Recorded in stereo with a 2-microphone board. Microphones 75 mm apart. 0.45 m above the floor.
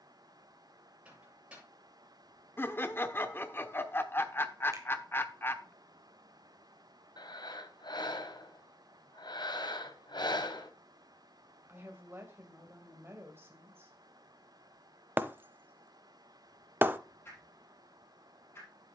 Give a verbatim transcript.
have let him out on the meadow since.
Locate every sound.
1.1 s a microwave: 15° right (ahead or behind), 8 m
2.6 s laughter: 30° left (ahead or behind), 0.8 m
4.7 s a finger snap: 45° right (ahead or behind), 1.5 m
7.2 s breathing: 80° left, 1.1 m
11.7 s a woman speaking: 30° right (ahead or behind), 2.5 m
15.2 s breaking glass: 30° right (ahead or behind), 0.5 m
17.2 s a whoosh: 35° left (ahead or behind), 4.5 m